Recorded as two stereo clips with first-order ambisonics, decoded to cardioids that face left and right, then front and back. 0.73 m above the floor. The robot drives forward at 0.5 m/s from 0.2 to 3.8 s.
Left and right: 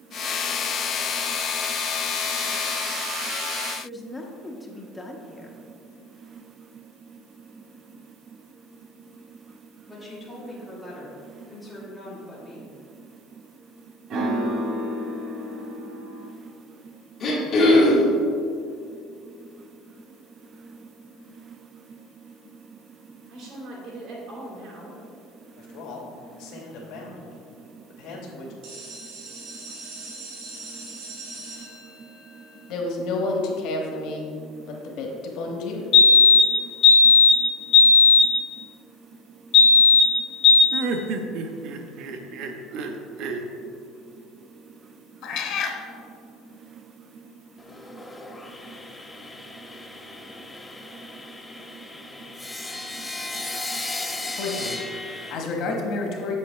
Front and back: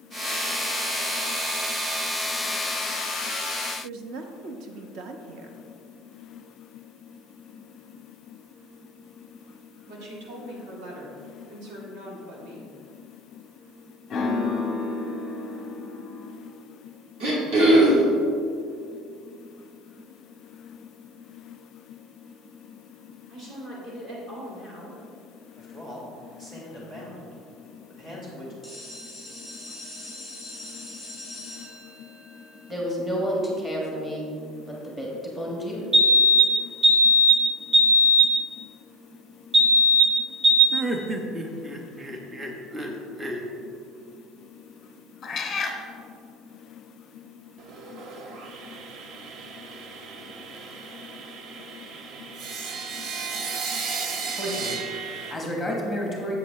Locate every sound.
3.8 s a woman speaking: 170° left, 0.7 m
9.9 s a woman speaking: 175° right, 2 m
14.1 s a piano: 60° right, 0.8 m
17.2 s throat clearing: 155° left, 2.5 m
23.3 s a woman speaking: 125° right, 2.5 m
25.6 s a man speaking: 120° left, 2.5 m
28.6 s a bell: 95° right, 3 m
32.7 s a woman speaking: 100° left, 1.2 m
35.9 s a fire alarm: 110° left, 2.5 m
40.7 s laughter: 105° right, 0.6 m
45.2 s a cat meowing: 65° left, 0.8 m
47.6 s sawing: 175° left, 0.5 m
54.4 s a man speaking: 95° left, 1.3 m